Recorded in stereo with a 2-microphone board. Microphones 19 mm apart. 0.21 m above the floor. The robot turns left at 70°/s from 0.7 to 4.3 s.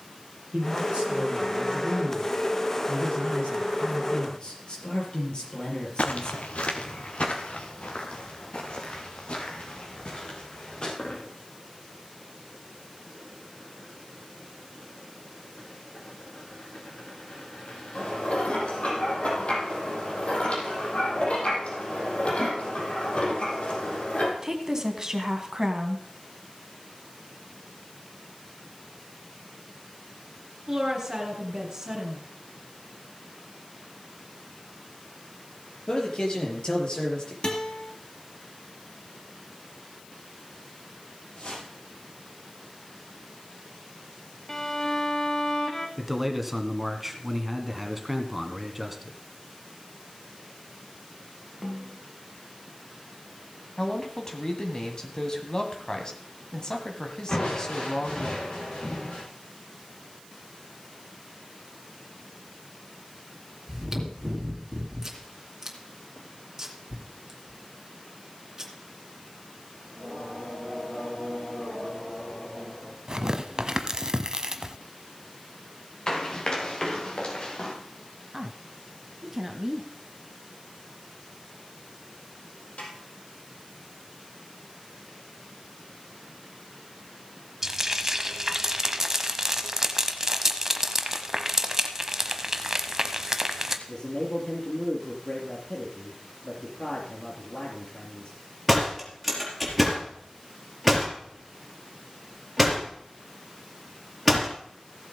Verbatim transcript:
He walked slowly into the room, and his eyes like cold wheels, scarfed in the splendor of sunset. Take this extra half crown. Laura sat up in bed suddenly. Go to the kitchen and tell the servants to... It delayed us on the march when he had to have his crampon readjusted. How wonderful to read the names of those who loved Christ and suffered for his sake so long ago. This enabled him to move with great rapidity, but deprived him of his wagon trains.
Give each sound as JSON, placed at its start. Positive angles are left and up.
{"t": 0.5, "sound": "a man speaking", "azimuth_deg": -65, "distance_m": 6.0}
{"t": 6.0, "sound": "footsteps", "side_deg": 85, "distance_m": 1.6}
{"t": 11.0, "sound": "a dropped coin", "side_deg": 75, "distance_m": 4.5}
{"t": 17.9, "sound": "dishes clattering", "side_deg": 65, "distance_m": 4.5}
{"t": 24.4, "sound": "a woman speaking", "side_deg": -25, "distance_m": 1.8}
{"t": 30.7, "sound": "a woman speaking", "side_deg": -35, "distance_m": 2.5}
{"t": 35.9, "sound": "a man speaking", "side_deg": 40, "distance_m": 4.0}
{"t": 37.4, "sound": "a guitar", "side_deg": 40, "distance_m": 3.0}
{"t": 41.4, "sound": "a whoosh", "side_deg": 55, "distance_m": 7.5}
{"t": 44.5, "sound": "a violin", "side_deg": 20, "distance_m": 1.0}
{"t": 46.0, "sound": "a man speaking", "side_deg": -5, "distance_m": 1.8}
{"t": 51.6, "sound": "a snare drum", "side_deg": 10, "distance_m": 2.0}
{"t": 53.8, "sound": "a man speaking", "side_deg": 35, "distance_m": 1.8}
{"t": 57.3, "sound": "crushing", "side_deg": 80, "distance_m": 8.0}
{"t": 63.7, "sound": "chewing", "side_deg": -20, "distance_m": 2.5}
{"t": 69.8, "sound": "singing", "side_deg": 65, "distance_m": 5.0}
{"t": 73.1, "sound": "tearing paper", "side_deg": -30, "distance_m": 1.1}
{"t": 76.1, "sound": "running footsteps", "side_deg": 35, "distance_m": 3.5}
{"t": 78.3, "sound": "a woman speaking", "side_deg": -15, "distance_m": 1.2}
{"t": 82.8, "sound": "a snare drum", "side_deg": 80, "distance_m": 5.0}
{"t": 87.6, "sound": "frying", "side_deg": -20, "distance_m": 1.0}
{"t": 93.9, "sound": "a man speaking", "side_deg": 50, "distance_m": 3.0}
{"t": 98.7, "sound": "a door slam", "side_deg": 5, "distance_m": 4.5}